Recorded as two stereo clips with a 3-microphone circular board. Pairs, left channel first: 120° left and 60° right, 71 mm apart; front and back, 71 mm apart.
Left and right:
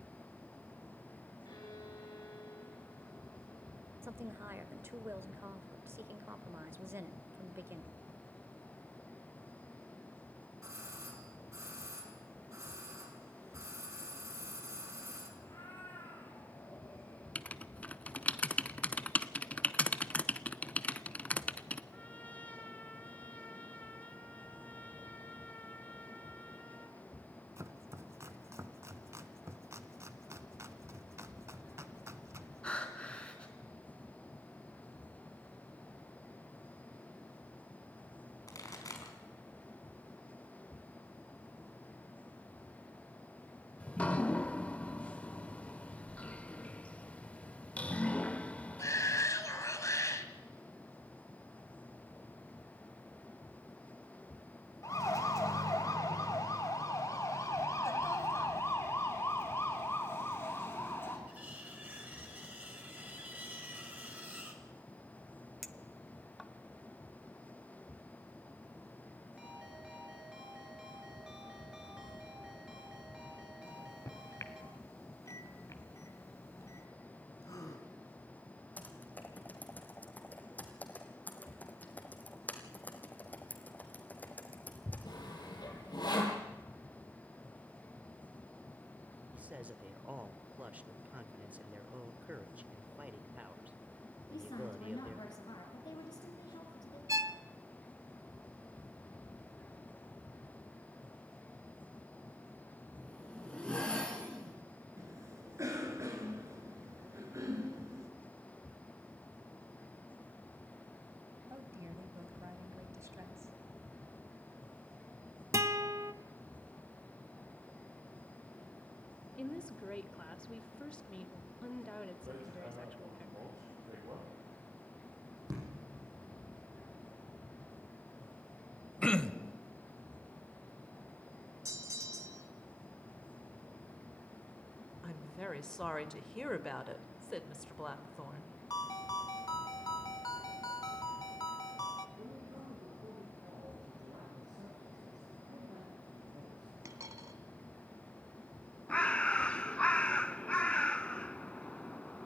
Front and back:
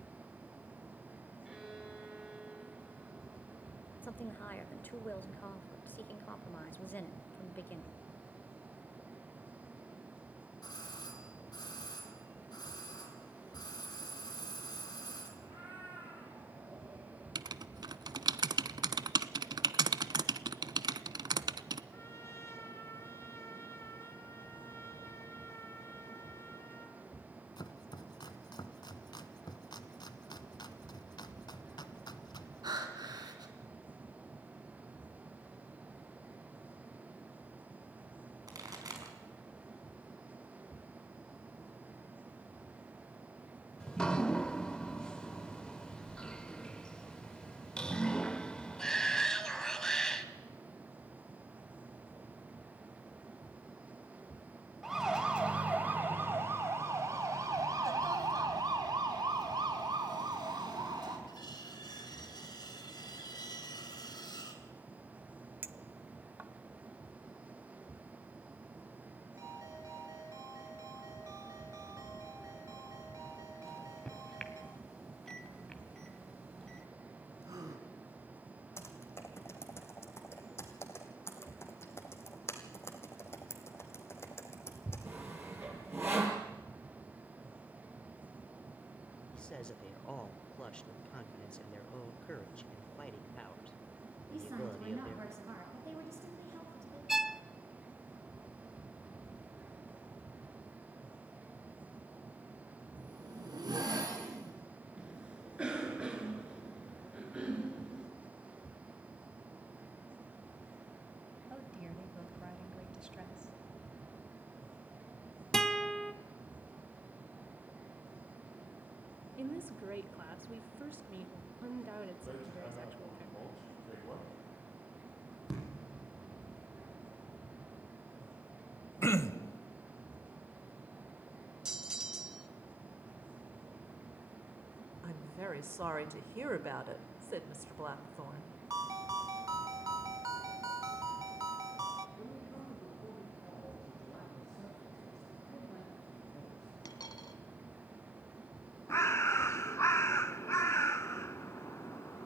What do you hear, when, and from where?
1.4 s a violin: 100° left, 6.5 m
4.0 s a woman speaking: 40° right, 0.9 m
10.6 s a doorbell: 15° right, 6.5 m
15.4 s a cat meowing: 165° left, 6 m
17.4 s writing: 170° right, 0.7 m
21.9 s a trumpet: 50° left, 3 m
27.6 s chopping: 10° right, 1.1 m
32.6 s breathing: 165° right, 3 m
38.5 s a pop: 150° left, 4 m
43.8 s dripping: 65° left, 0.5 m
48.8 s a shout: 80° left, 2.5 m
54.8 s a siren: 95° left, 2 m; by 61.2 s straight behind, 4.5 m
61.3 s cutlery clinking: 5° left, 3 m
65.6 s a clink: 150° right, 0.9 m
69.4 s a ringtone: 140° right, 4.5 m
73.6 s a microwave: 80° left, 1.9 m
77.4 s a gasp: 155° left, 3.5 m
78.8 s typing on a keyboard: 55° left, 2.5 m
85.0 s sawing: 120° left, 8.5 m
89.3 s a man speaking: 45° right, 0.8 m
94.3 s a woman speaking: 130° left, 5.5 m
97.1 s a violin: 95° right, 0.8 m
103.0 s a zipper: 165° right, 6 m
105.0 s a cough: 105° right, 4.5 m
111.5 s a woman speaking: 105° right, 1.9 m
115.5 s a guitar: 80° right, 1.0 m
119.3 s a woman speaking: 175° left, 1.1 m
122.3 s hammering: 90° right, 8 m
129.0 s throat clearing: 45° left, 0.6 m
131.7 s a bell: 100° right, 1.2 m
135.0 s a woman speaking: 165° right, 1.2 m
138.7 s a ringtone: 145° left, 1.1 m
142.2 s a man speaking: 80° right, 5.5 m
146.8 s a dropped coin: 15° right, 1.7 m
148.9 s a bird: 45° left, 0.5 m